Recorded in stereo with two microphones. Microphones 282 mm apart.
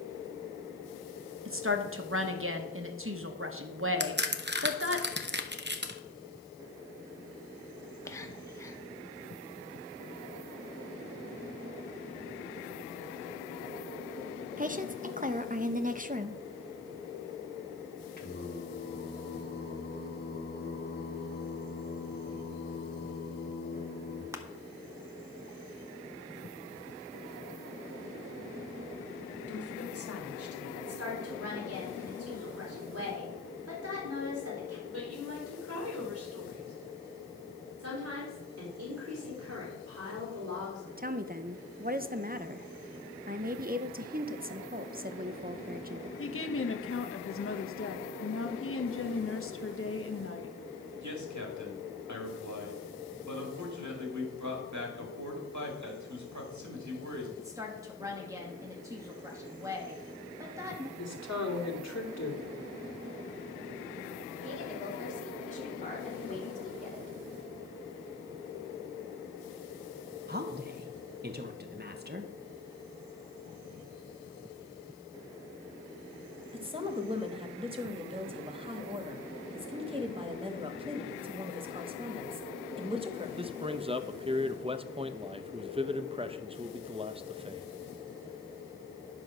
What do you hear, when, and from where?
1.4 s a woman speaking: 45° right (ahead or behind), 1.0 m
4.0 s a crack: 40° right (ahead or behind), 0.7 m
8.1 s whispering: 10° left (ahead or behind), 0.9 m
14.6 s a woman speaking: 30° right (ahead or behind), 0.6 m
18.2 s singing: 35° left (ahead or behind), 1.6 m
24.3 s crushing: 10° right (ahead or behind), 0.8 m
29.5 s a woman speaking: 55° left (ahead or behind), 2.5 m
30.8 s a woman speaking: 55° right (ahead or behind), 3.5 m
34.9 s a woman speaking: 55° right (ahead or behind), 4 m
37.8 s a woman speaking: 60° right (ahead or behind), 3.5 m
41.0 s a woman speaking: 30° right (ahead or behind), 0.5 m
46.2 s a woman speaking: 50° left (ahead or behind), 1.1 m
51.0 s a man speaking: 80° right, 2 m
57.4 s a woman speaking: 10° right (ahead or behind), 1.2 m
61.0 s a woman speaking: 65° left (ahead or behind), 2.5 m
64.4 s a woman speaking: 25° left (ahead or behind), 2.5 m
70.3 s a woman speaking: 35° right (ahead or behind), 0.7 m
76.5 s a woman speaking: 20° right (ahead or behind), 1.2 m
83.4 s a man speaking: 20° right (ahead or behind), 0.6 m